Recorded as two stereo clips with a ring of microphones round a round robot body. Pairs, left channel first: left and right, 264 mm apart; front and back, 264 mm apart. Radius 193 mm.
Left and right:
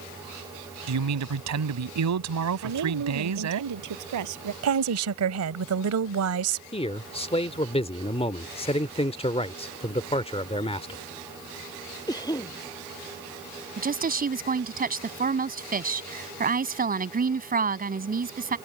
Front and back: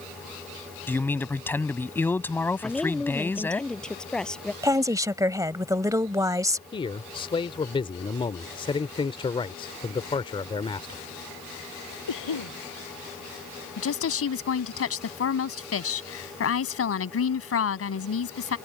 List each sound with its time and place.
0.9 s a man speaking: 85° right
2.6 s a woman speaking: 90° right
4.6 s a woman speaking: 105° right
6.7 s a man speaking: 50° left
12.1 s a cough: 15° left
13.8 s a woman speaking: 35° right